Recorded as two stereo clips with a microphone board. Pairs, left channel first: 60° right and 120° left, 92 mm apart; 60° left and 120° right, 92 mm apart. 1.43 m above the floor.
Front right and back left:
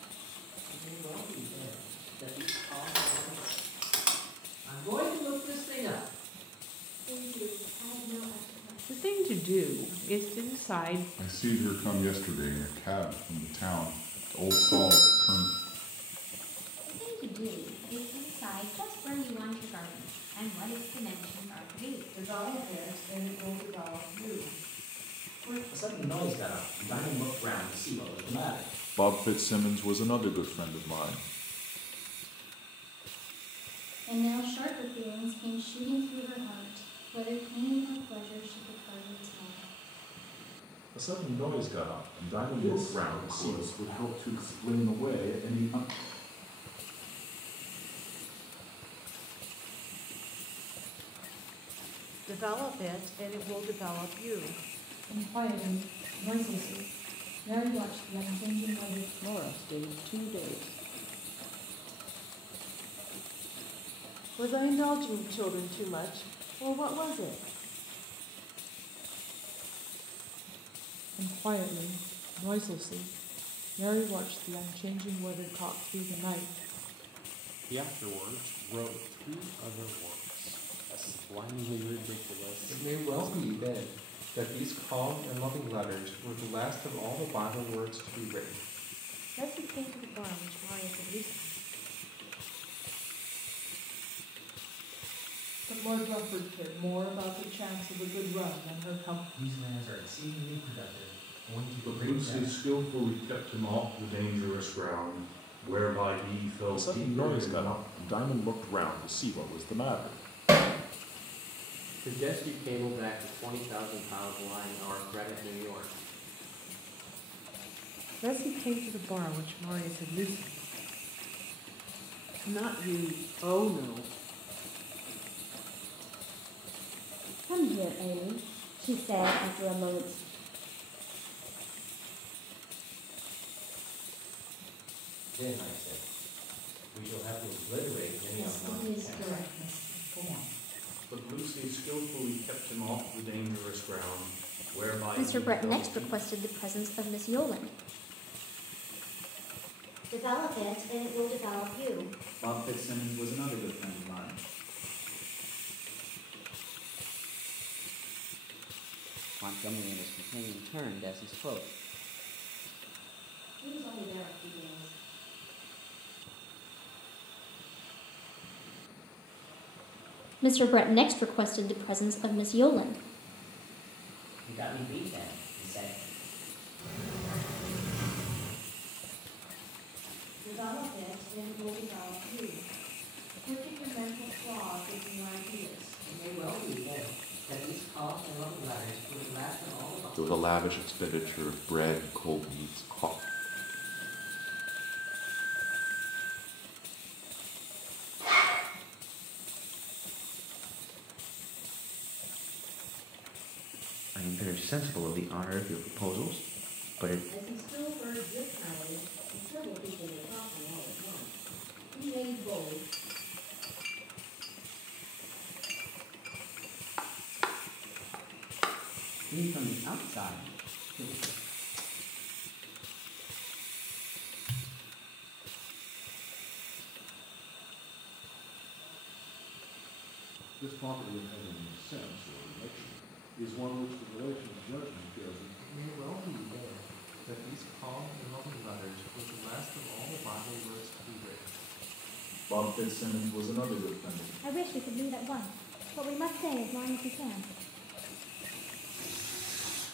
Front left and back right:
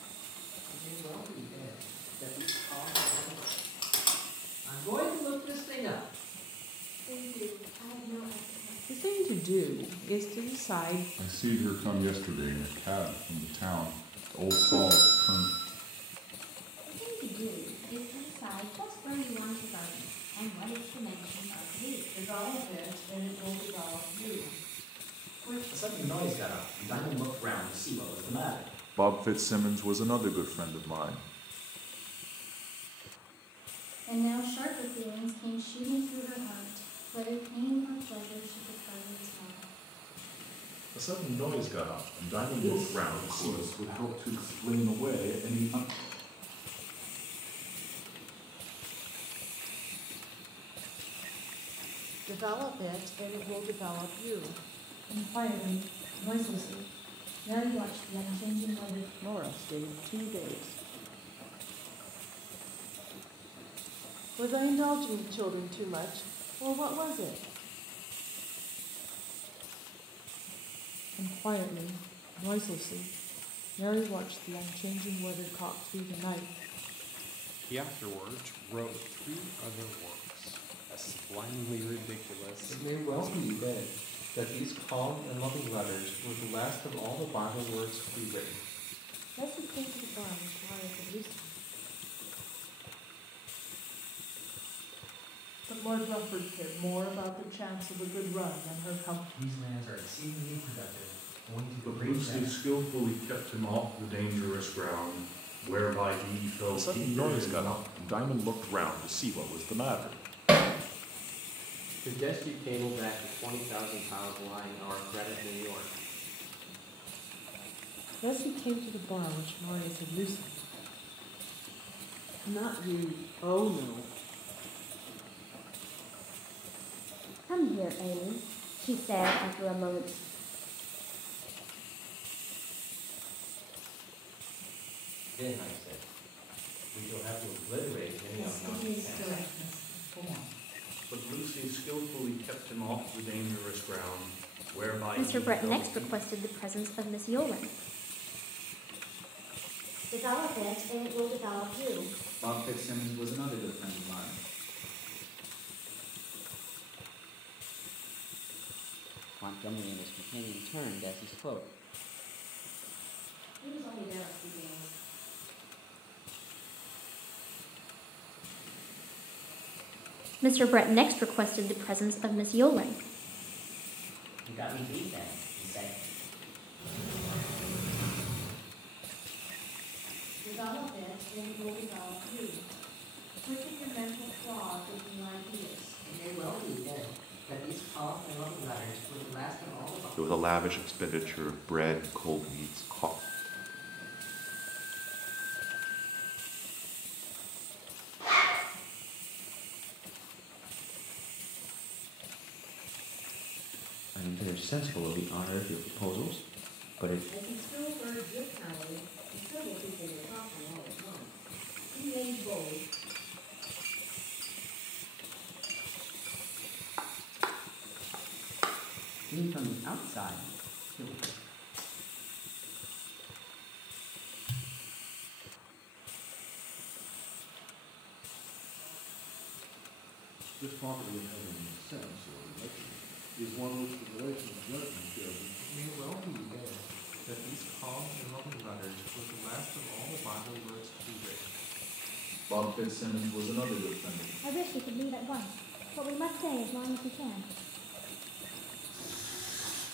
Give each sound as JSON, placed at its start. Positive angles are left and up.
{"t": 0.7, "sound": "a man speaking", "azimuth_deg": 130, "distance_m": 4.0}
{"t": 2.4, "sound": "crushing", "azimuth_deg": 40, "distance_m": 1.2}
{"t": 4.7, "sound": "a woman speaking", "azimuth_deg": 110, "distance_m": 3.5}
{"t": 7.1, "sound": "a woman speaking", "azimuth_deg": 125, "distance_m": 3.0}
{"t": 8.9, "sound": "a woman speaking", "azimuth_deg": 15, "distance_m": 0.7}
{"t": 11.2, "sound": "a man speaking", "azimuth_deg": -95, "distance_m": 0.9}
{"t": 14.5, "sound": "a doorbell", "azimuth_deg": 90, "distance_m": 1.1}
{"t": 16.9, "sound": "a woman speaking", "azimuth_deg": 25, "distance_m": 1.9}
{"t": 22.1, "sound": "a woman speaking", "azimuth_deg": 125, "distance_m": 4.5}
{"t": 25.7, "sound": "a man speaking", "azimuth_deg": -35, "distance_m": 2.5}
{"t": 29.0, "sound": "a man speaking", "azimuth_deg": -65, "distance_m": 0.5}
{"t": 34.1, "sound": "a woman speaking", "azimuth_deg": 115, "distance_m": 1.9}
{"t": 41.0, "sound": "a man speaking", "azimuth_deg": 150, "distance_m": 2.0}
{"t": 42.6, "sound": "a man speaking", "azimuth_deg": -55, "distance_m": 2.5}
{"t": 45.9, "sound": "a dropped coin", "azimuth_deg": 85, "distance_m": 2.5}
{"t": 52.3, "sound": "a woman speaking", "azimuth_deg": -165, "distance_m": 0.6}
{"t": 55.1, "sound": "a woman speaking", "azimuth_deg": 110, "distance_m": 2.5}
{"t": 59.2, "sound": "a woman speaking", "azimuth_deg": -65, "distance_m": 0.6}
{"t": 64.4, "sound": "a woman speaking", "azimuth_deg": -90, "distance_m": 0.7}
{"t": 71.2, "sound": "a woman speaking", "azimuth_deg": 95, "distance_m": 0.6}
{"t": 77.7, "sound": "a man speaking", "azimuth_deg": 145, "distance_m": 0.6}
{"t": 82.7, "sound": "a man speaking", "azimuth_deg": 90, "distance_m": 1.2}
{"t": 89.4, "sound": "a woman speaking", "azimuth_deg": 20, "distance_m": 0.8}
{"t": 95.7, "sound": "a woman speaking", "azimuth_deg": 120, "distance_m": 1.0}
{"t": 99.3, "sound": "a man speaking", "azimuth_deg": 105, "distance_m": 4.0}
{"t": 101.8, "sound": "a man speaking", "azimuth_deg": 135, "distance_m": 3.5}
{"t": 106.7, "sound": "a man speaking", "azimuth_deg": -35, "distance_m": 0.8}
{"t": 110.5, "sound": "hammering", "azimuth_deg": 165, "distance_m": 1.0}
{"t": 112.0, "sound": "a man speaking", "azimuth_deg": 140, "distance_m": 1.0}
{"t": 118.2, "sound": "a woman speaking", "azimuth_deg": 50, "distance_m": 0.7}
{"t": 122.5, "sound": "a woman speaking", "azimuth_deg": 30, "distance_m": 0.6}
{"t": 127.5, "sound": "a woman speaking", "azimuth_deg": 135, "distance_m": 0.5}
{"t": 129.2, "sound": "a whoosh", "azimuth_deg": 125, "distance_m": 4.5}
{"t": 135.4, "sound": "a man speaking", "azimuth_deg": -40, "distance_m": 2.5}
{"t": 138.4, "sound": "a woman speaking", "azimuth_deg": 120, "distance_m": 3.0}
{"t": 141.1, "sound": "a man speaking", "azimuth_deg": 135, "distance_m": 1.4}
{"t": 145.2, "sound": "a woman speaking", "azimuth_deg": -5, "distance_m": 0.6}
{"t": 150.1, "sound": "a woman speaking", "azimuth_deg": -65, "distance_m": 1.2}
{"t": 152.4, "sound": "a man speaking", "azimuth_deg": -25, "distance_m": 2.5}
{"t": 159.4, "sound": "a man speaking", "azimuth_deg": 80, "distance_m": 0.5}
{"t": 163.6, "sound": "a woman speaking", "azimuth_deg": 110, "distance_m": 3.5}
{"t": 170.4, "sound": "a woman speaking", "azimuth_deg": -50, "distance_m": 0.5}
{"t": 174.4, "sound": "a man speaking", "azimuth_deg": 120, "distance_m": 4.0}
{"t": 176.8, "sound": "a sliding door", "azimuth_deg": 35, "distance_m": 1.6}
{"t": 180.4, "sound": "a woman speaking", "azimuth_deg": 125, "distance_m": 3.5}
{"t": 186.0, "sound": "a man speaking", "azimuth_deg": 135, "distance_m": 3.5}
{"t": 190.2, "sound": "a man speaking", "azimuth_deg": -40, "distance_m": 0.5}
{"t": 193.2, "sound": "a flute", "azimuth_deg": 20, "distance_m": 1.3}
{"t": 198.2, "sound": "a zipper", "azimuth_deg": 115, "distance_m": 3.0}
{"t": 204.2, "sound": "a man speaking", "azimuth_deg": 45, "distance_m": 0.5}
{"t": 207.3, "sound": "a woman speaking", "azimuth_deg": 125, "distance_m": 1.8}
{"t": 212.9, "sound": "a clink", "azimuth_deg": -155, "distance_m": 0.7}
{"t": 219.3, "sound": "a man speaking", "azimuth_deg": 145, "distance_m": 1.6}
{"t": 221.2, "sound": "a squeak", "azimuth_deg": 30, "distance_m": 0.9}
{"t": 224.5, "sound": "a pop", "azimuth_deg": 40, "distance_m": 0.7}
{"t": 230.6, "sound": "a man speaking", "azimuth_deg": -30, "distance_m": 1.2}
{"t": 235.6, "sound": "a man speaking", "azimuth_deg": 155, "distance_m": 1.5}
{"t": 242.5, "sound": "a man speaking", "azimuth_deg": -20, "distance_m": 2.0}
{"t": 244.4, "sound": "a woman speaking", "azimuth_deg": 10, "distance_m": 0.5}
{"t": 248.9, "sound": "a running tap", "azimuth_deg": 130, "distance_m": 3.5}